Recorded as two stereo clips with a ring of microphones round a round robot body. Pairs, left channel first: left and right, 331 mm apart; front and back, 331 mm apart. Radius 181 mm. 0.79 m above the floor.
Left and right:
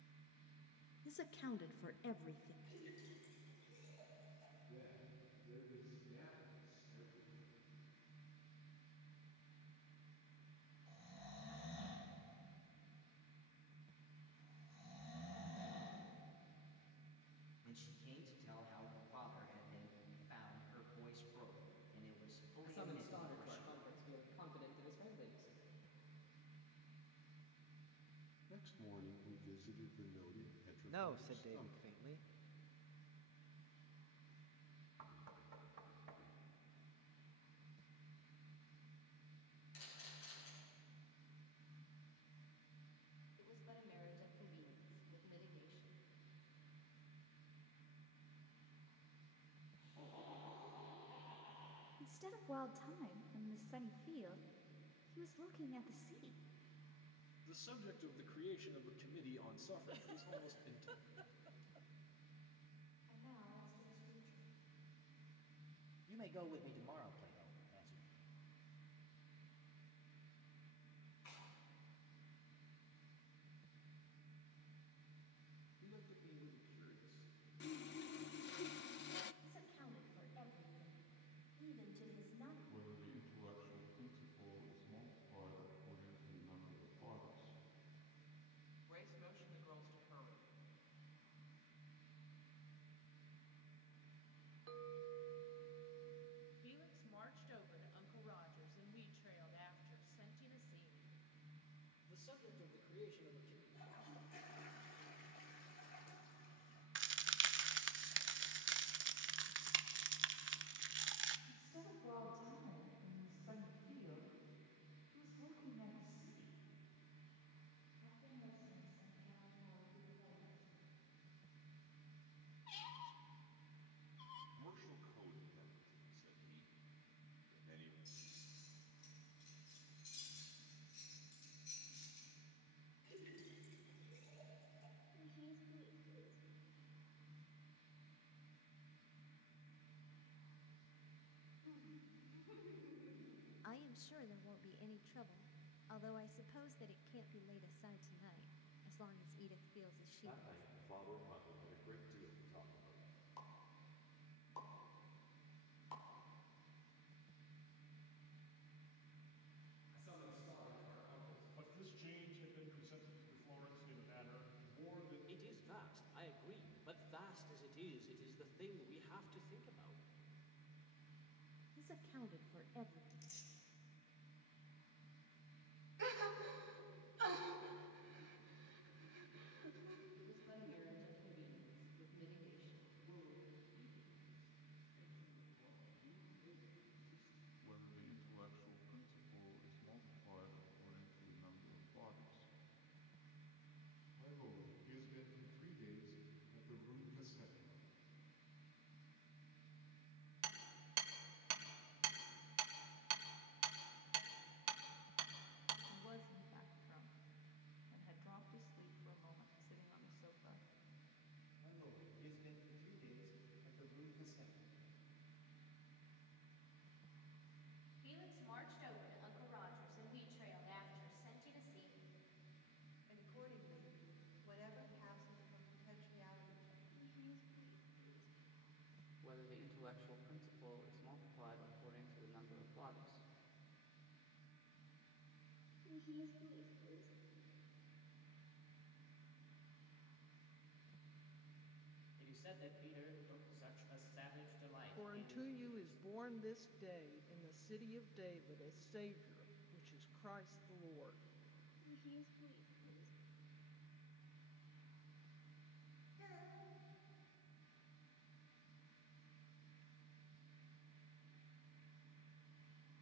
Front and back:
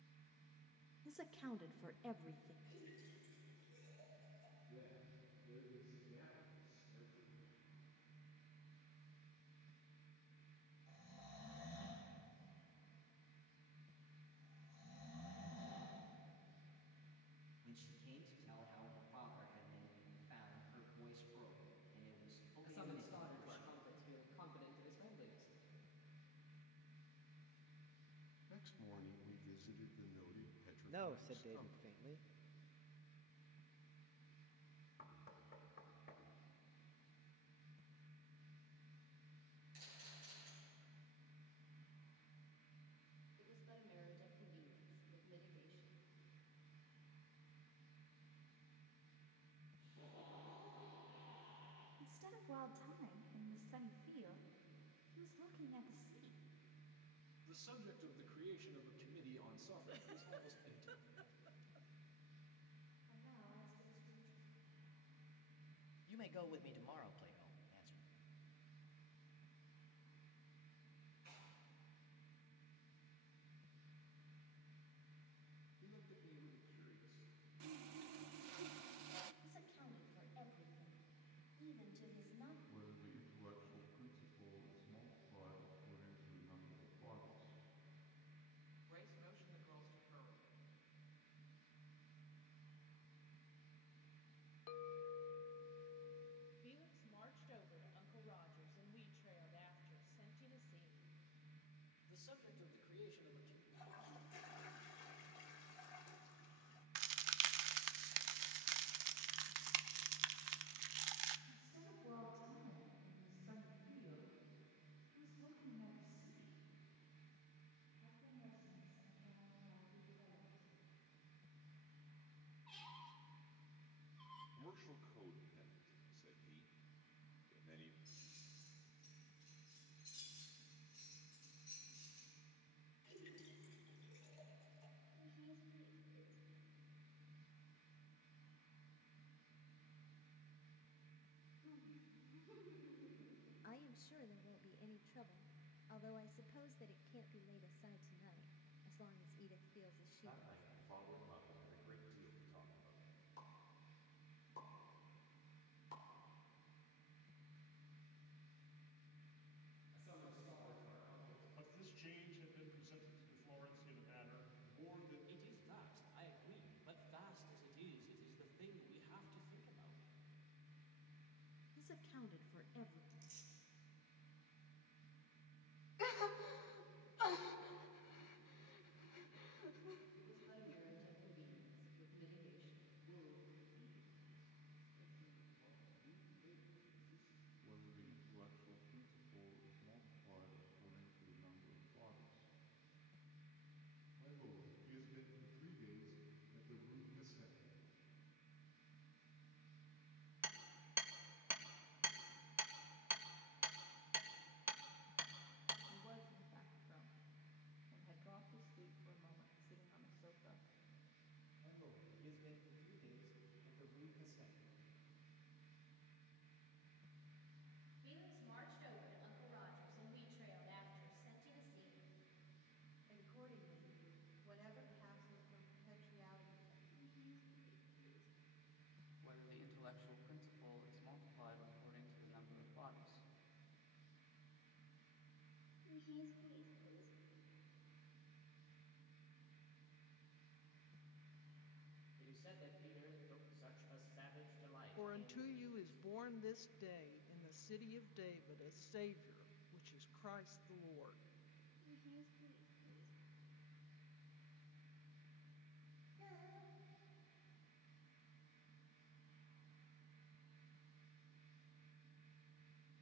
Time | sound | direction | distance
1.1 | a woman speaking | 90° left | 0.6 m
2.6 | a splash | 70° left | 6.5 m
4.7 | a man speaking | 50° left | 10 m
10.9 | snoring | 55° left | 7.5 m
17.6 | a man speaking | 130° left | 5 m
22.6 | a man speaking | 40° left | 1.4 m
28.5 | a man speaking | 20° left | 1.5 m
30.9 | a man speaking | 115° right | 0.5 m
35.0 | knocking | 65° right | 2.5 m
39.7 | a camera shutter | 110° left | 10 m
43.4 | a woman speaking | 120° left | 3 m
49.8 | laughter | 65° left | 6 m
52.0 | a woman speaking | straight behind | 1.3 m
57.5 | a man speaking | 140° left | 2.0 m
59.9 | a giggle | 150° right | 0.7 m
63.1 | a woman speaking | 120° left | 3.5 m
66.1 | a man speaking | 10° right | 1.1 m
71.2 | tearing paper | 115° left | 5.5 m
75.8 | a man speaking | 50° left | 1.4 m
77.6 | sawing | 150° left | 0.5 m
79.4 | a woman speaking | 15° left | 4.5 m
82.7 | a man speaking | 80° left | 6.5 m
88.9 | a woman speaking | 125° left | 3.5 m
94.7 | a clink | 35° right | 0.6 m
96.6 | a woman speaking | 60° left | 1.2 m
102.1 | a man speaking | 15° left | 2.5 m
103.7 | a toilet flushing | 20° left | 1.4 m
107.0 | a crack | 150° right | 0.7 m
111.5 | a woman speaking | 115° left | 4 m
118.0 | a woman speaking | 90° left | 10 m
122.7 | a squeak | 90° left | 1.3 m
124.6 | a man speaking | 90° right | 1.6 m
128.1 | keys jangling | 80° left | 9 m
133.0 | a splash | 25° left | 3.5 m
135.1 | a woman speaking | 165° left | 2.5 m
141.6 | laughter | 95° left | 3.5 m
143.6 | a woman speaking | 55° left | 0.5 m
150.2 | a man speaking | 155° left | 2.5 m
153.4 | a pop | 60° left | 3 m
159.9 | a man speaking | 75° left | 9 m
161.6 | a man speaking | 15° left | 4.5 m
165.3 | a man speaking | straight behind | 2.5 m
171.8 | a woman speaking | 10° right | 0.7 m
173.1 | tearing paper | 145° left | 4.5 m
176.0 | a gasp | 30° right | 1.5 m
180.2 | a woman speaking | 40° left | 8.5 m
183.0 | a man speaking | 50° left | 7.5 m
187.6 | a man speaking | 115° left | 1.5 m
194.2 | a man speaking | 110° left | 5.5 m
200.4 | hammering | 95° right | 1.8 m
205.9 | a woman speaking | 85° left | 1.3 m
211.6 | a man speaking | 110° left | 5.5 m
218.0 | a woman speaking | 115° left | 6 m
223.1 | a woman speaking | 90° left | 4 m
226.9 | a woman speaking | 60° left | 1.7 m
229.2 | a man speaking | straight ahead | 2.5 m
235.8 | a woman speaking | 10° left | 2 m
242.2 | a man speaking | 80° left | 4 m
245.0 | a woman speaking | straight ahead | 0.5 m
251.8 | a woman speaking | 130° left | 1.2 m
256.2 | a child speaking | 100° left | 6.5 m